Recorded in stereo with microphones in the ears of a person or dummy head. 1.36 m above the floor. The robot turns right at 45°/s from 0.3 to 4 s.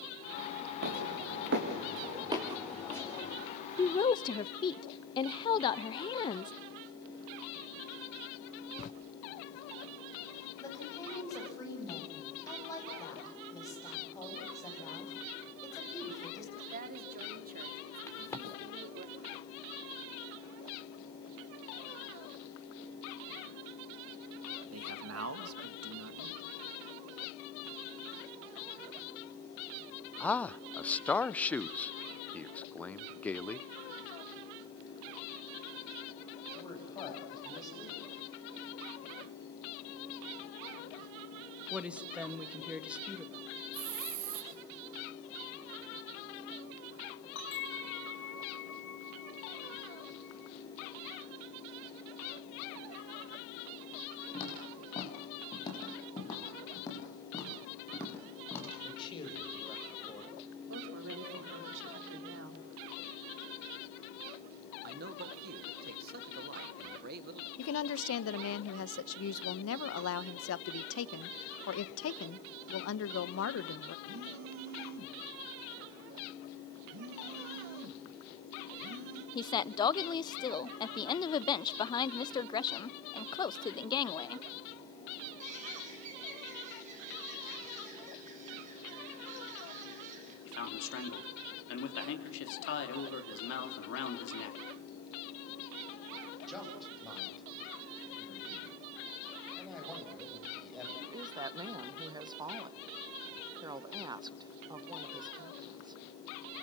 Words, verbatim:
He rose to her feet and held out her hands. The companions of free men. I like that, Miss Stackpole, said Ralph. It's a beautiful distinction. That is joining church. They have mouths, but do not eat. Ah, a star shoots, he exclaimed gaily. The word cut is misleading. What is it then we can hear dispute about? You can understand that a man who has such views will never allow himself to be taken, or if taken, will undergo martyrdom. He sat doggedly still at the end of a bench behind Mister Gresham and close to the gangway. He found him strangled, and with the handkerchiefs tied over his mouth and around his neck. Jumped, mind. And I wonder if the evidence. Who is that man who has fallen? Harold asked of one of his companions.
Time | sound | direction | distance
0.8 | footsteps | 55° right (ahead or behind) | 4.5 m
3.8 | a woman speaking | 15° left (ahead or behind) | 0.5 m
8.8 | writing | 40° left (ahead or behind) | 0.7 m
10.6 | a woman speaking | 20° left (ahead or behind) | 9 m
16.6 | a woman speaking | 45° right (ahead or behind) | 2.5 m
18.1 | a crack | 15° left (ahead or behind) | 5 m
24.7 | a man speaking | 85° right | 1.9 m
30.2 | a man speaking | 10° left (ahead or behind) | 0.7 m
36.5 | a man speaking | 20° left (ahead or behind) | 7 m
41.7 | a woman speaking | 10° right (ahead or behind) | 1.6 m
43.7 | a hiss | 40° right (ahead or behind) | 3.5 m
47.4 | a bell | 65° left (ahead or behind) | 2.5 m
54.3 | footsteps | 30° left (ahead or behind) | 9.5 m
58.8 | a man speaking | 25° left (ahead or behind) | 5.5 m
60.7 | a woman speaking | 75° right (ahead or behind) | 4 m
64.8 | a man speaking | 55° right (ahead or behind) | 1.2 m
67.6 | a woman speaking | 90° left | 1.1 m
74.0 | a phone buzzing | 55° right (ahead or behind) | 2.0 m
79.3 | a woman speaking | 25° left (ahead or behind) | 0.6 m
85.4 | a bird | 45° right (ahead or behind) | 7.5 m
90.5 | a man speaking | 70° left (ahead or behind) | 3 m
96.5 | a man speaking | centre (ahead or behind) | 8.5 m
101.0 | a woman speaking | 20° right (ahead or behind) | 0.9 m